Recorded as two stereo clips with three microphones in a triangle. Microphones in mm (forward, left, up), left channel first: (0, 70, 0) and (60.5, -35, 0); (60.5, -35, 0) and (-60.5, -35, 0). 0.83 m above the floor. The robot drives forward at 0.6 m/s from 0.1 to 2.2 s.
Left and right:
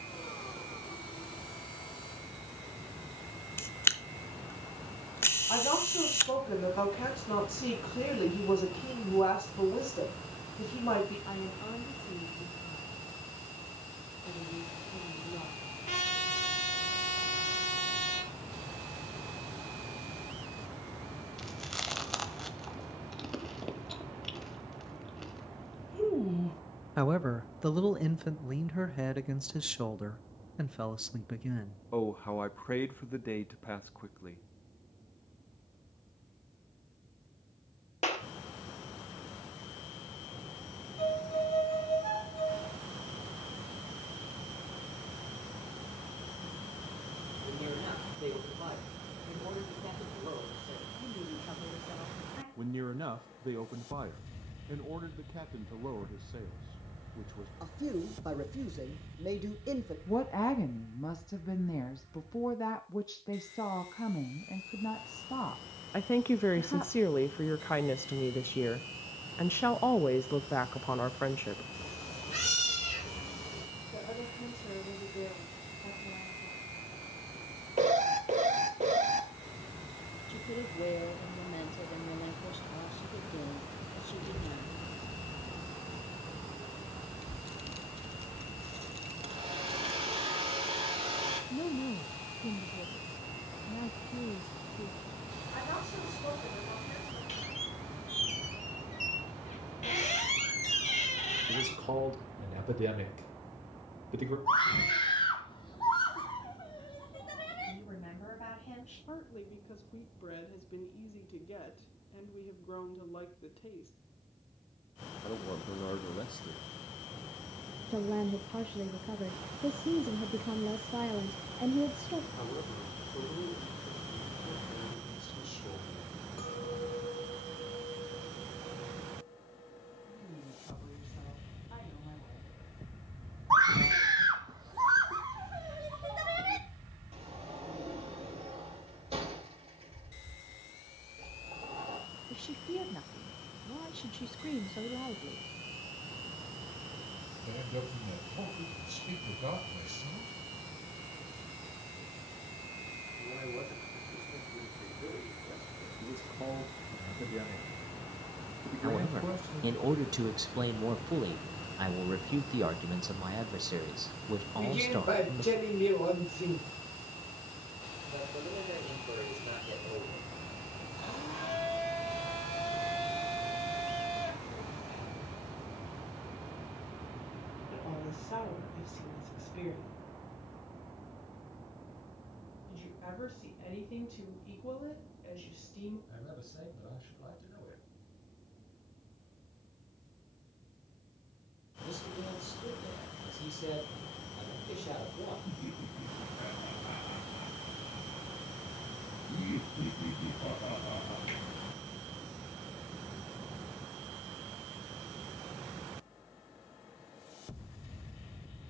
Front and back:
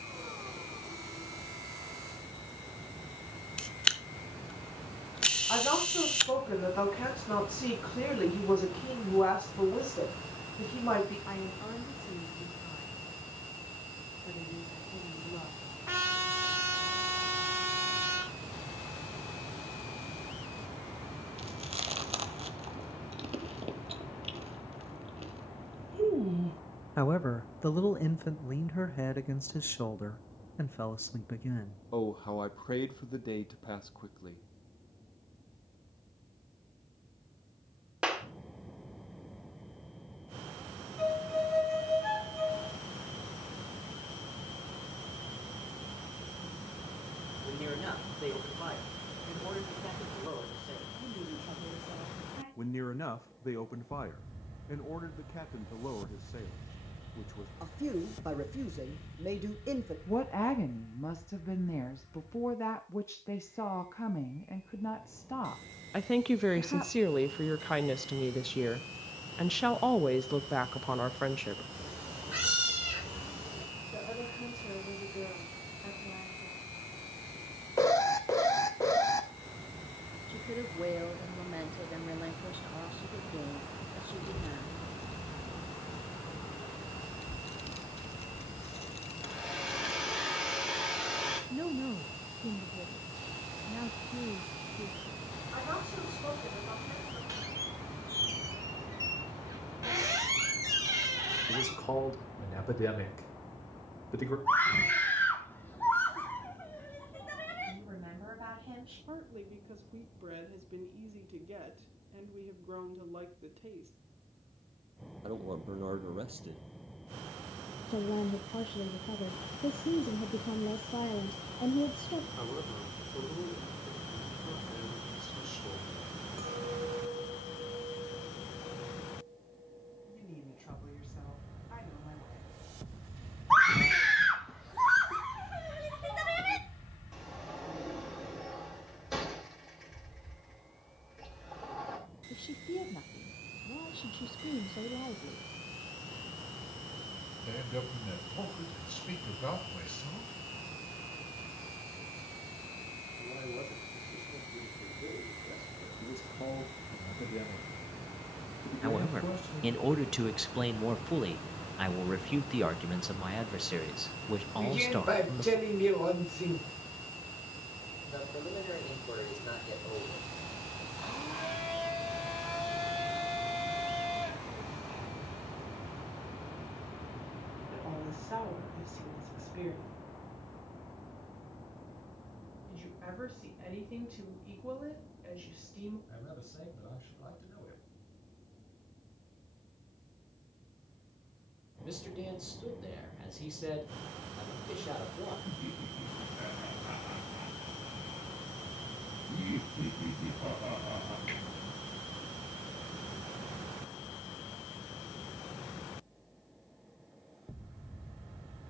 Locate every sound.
3.6 s a camera shutter: 70° left, 0.5 m
5.5 s a woman speaking: 75° left, 7.5 m
11.3 s a woman speaking: 70° left, 2 m
15.9 s a trumpet: 110° left, 1.7 m
21.4 s chewing: 155° right, 1.1 m
27.0 s a man speaking: 10° left, 0.5 m
31.9 s a man speaking: 45° left, 0.7 m
38.0 s a clap: 100° left, 1.6 m
41.0 s a violin: 90° left, 2 m
47.4 s a man speaking: 95° right, 3.5 m
51.0 s a woman speaking: 160° right, 5.5 m
52.6 s a man speaking: 50° right, 0.6 m
57.6 s a man speaking: 115° right, 1.2 m
60.1 s a woman speaking: 65° left, 0.9 m
65.9 s a woman speaking: 85° left, 0.5 m
71.7 s a cat meowing: 105° left, 6 m
73.9 s a woman speaking: 90° left, 5 m
77.8 s an alarm: 65° right, 1.1 m
80.3 s a woman speaking: 105° left, 1.1 m
84.2 s a child speaking: 30° right, 0.9 m
89.2 s a hair dryer: 100° right, 2 m
91.5 s a woman speaking: 115° left, 0.6 m
95.5 s a woman speaking: 105° left, 8 m
97.3 s a squeak: 120° left, 1.5 m
101.5 s a man speaking: 65° right, 2.5 m
104.5 s a scream: 75° left, 1.6 m
107.7 s a woman speaking: 135° left, 7.5 m
109.1 s a woman speaking: 155° left, 1.2 m
115.2 s a man speaking: 160° left, 0.7 m
117.9 s a woman speaking: 10° left, 0.7 m
122.4 s a man speaking: 85° left, 3 m
126.4 s a clink: 155° left, 1.1 m
130.1 s a woman speaking: 80° left, 5.5 m
133.5 s a scream: 90° right, 0.7 m
137.1 s a sliding door: 95° right, 3.5 m
142.3 s a woman speaking: 35° left, 0.8 m
147.4 s a man speaking: 80° right, 3 m
153.2 s a man speaking: 135° right, 2.5 m
156.0 s a man speaking: 10° left, 1.4 m
158.8 s a man speaking: 95° right, 0.7 m
164.6 s a man speaking: 95° left, 5 m
168.1 s a man speaking: 55° right, 4 m
171.0 s a blender: 90° left, 4 m
177.7 s a woman speaking: 115° left, 7 m
182.7 s a woman speaking: 100° left, 3 m
186.1 s a man speaking: 65° left, 8.5 m
191.8 s a man speaking: 95° left, 4.5 m
195.4 s laughter: 125° left, 2.0 m
201.3 s a finger snap: 75° left, 6 m